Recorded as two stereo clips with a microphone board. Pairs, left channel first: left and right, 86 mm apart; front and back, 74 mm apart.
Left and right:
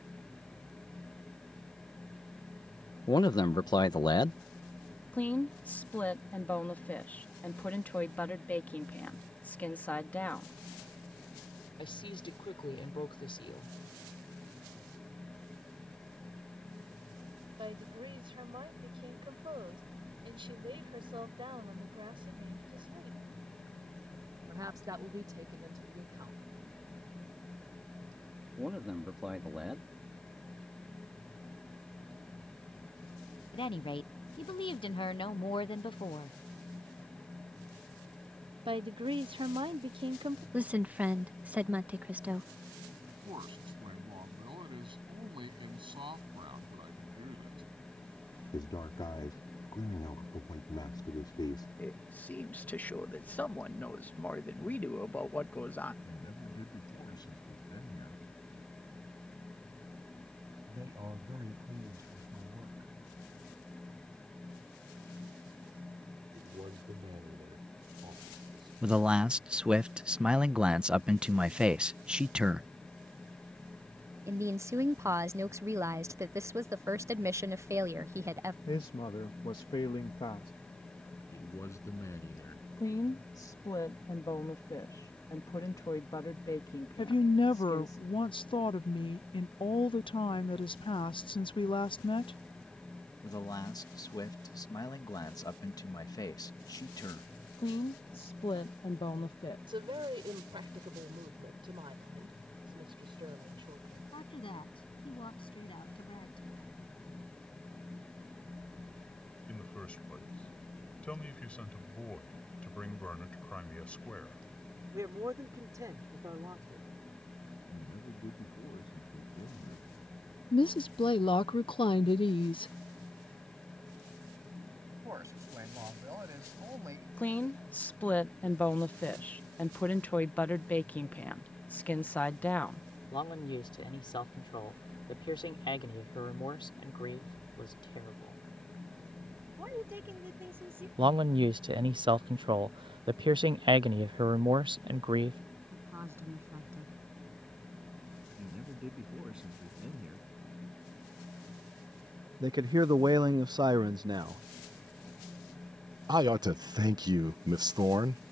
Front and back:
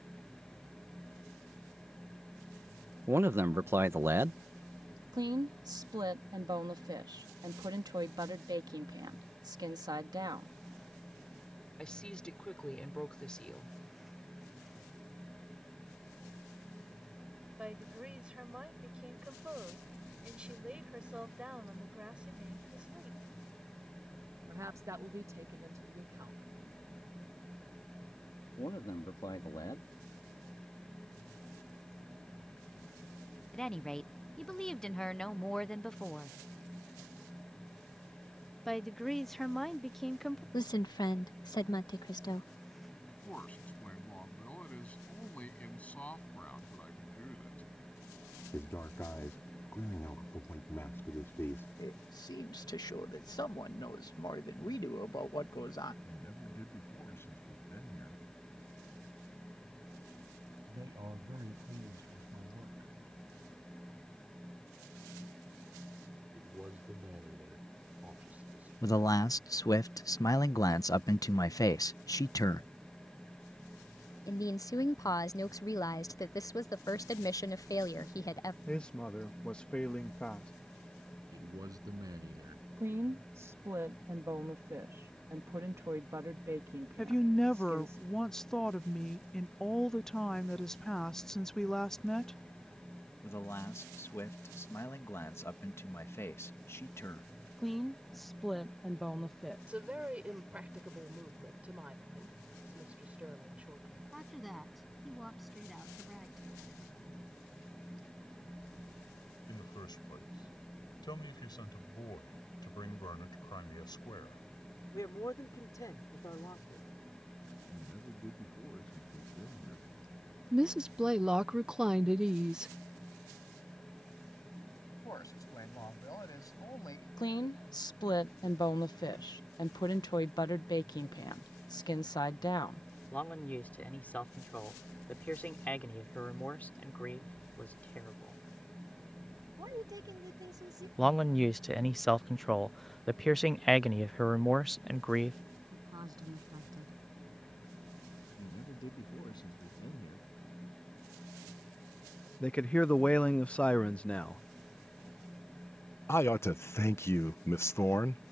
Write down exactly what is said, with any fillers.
One of them, replied the lad. Clean, split, and bone the fish, and put into a buttered baking pan, skin side down. I seized it quickly and broke the seal. By degrees her mind became composed, and she laid herself down on the grass again to sleep. Perhaps that will be taken into the account. One of them, replied the lad. At any rate, he believed in her no more than before. By degrees her mind became composed. Listen, friend, said Monte Cristo. Of course, exclaimed Longueville, it is only in soft ground that I can do this. His dark eyes gleaming out of the white mask of his face. It seems to show that someone knows more than we do about what goes on. I never did before since we've been here. They are very pleased with my work. It was the narrator. With a last, swift, smiling glance up into my face, she turned. In the ensuing pause, Noakes realized that this was the first admission of failure he had ever... His mother was failing fast. It was the man-eater. Clean, split, and bone the fish, and put into a buttered baking pan. Have you never skins... once thought of me in all the time that has passed since we last met? With a last, swift, smiling glance up into my face, she turned. Clean, split, and bone the fish. It's a very impracticable movement, to my mind, Mister Sterling shortly. After that, he walked straight out to Bragton. In the first place, tell me if you sent a boy to bring Verner to Crimea Square. We are more than content with our lot here. You never did before since we've been here. Missus Blaylock reclined at ease. Of course, explained Longueville, it is only... Clean, split, and bone the fish, and put into a buttered baking pan, skin side down. Long unused to any self-control, the piercing agony of her remorse and grief was terrible. Why are you taking the thing so seriously? Long unused to any self-control, the piercing agony of her remorse and grief. He paused and reflected. You never did before since we've been here. They could hear the wailing of sirens now. I ought to thank you, Miss Thorne,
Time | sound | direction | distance
3.1 | a man speaking | 125° left | ?
5.1 | a woman speaking | 160° left | ?
11.8 | a woman speaking | 80° left | ?
17.6 | a woman speaking | 105° right | ?
24.5 | a woman speaking | 135° right | ?
28.6 | a man speaking | 10° right | ?
33.5 | a woman speaking | 80° left | ?
38.6 | a woman speaking | 85° right | ?
40.5 | a woman speaking | 20° right | ?
43.1 | a man speaking | 70° right | ?
48.5 | a man speaking | 55° left | ?
51.8 | a man speaking | 20° left | ?
56.0 | a man speaking | 55° left | ?
60.7 | a man speaking | 140° right | ?
66.3 | a man speaking | 110° right | ?
68.8 | a man speaking | 15° right | ?
74.3 | a woman speaking | 35° right | ?
78.7 | a man speaking | 75° left | ?
81.3 | a man speaking | 145° left | ?
82.8 | a woman speaking | 130° left | ?
87.0 | a woman speaking | 80° left | ?
93.2 | a man speaking | 50° left | ?
97.6 | a woman speaking | 85° left | ?
99.7 | a woman speaking | 110° right | ?
104.1 | a woman speaking | 90° left | ?
109.5 | a man speaking | 15° left | ?
114.9 | a man speaking | 40° right | ?
117.7 | a man speaking | 80° left | ?
120.5 | a woman speaking | 100° left | ?
124.9 | a man speaking | 35° right | ?
127.2 | a woman speaking | 20° left | ?
133.1 | a man speaking | 70° left | ?
139.6 | a woman speaking | 155° right | ?
141.0 | a man speaking | 90° right | ?
145.7 | a woman speaking | 150° right | ?
148.4 | a man speaking | 10° right | ?
152.4 | a man speaking | 70° right | ?
156.1 | a man speaking | 55° right | ?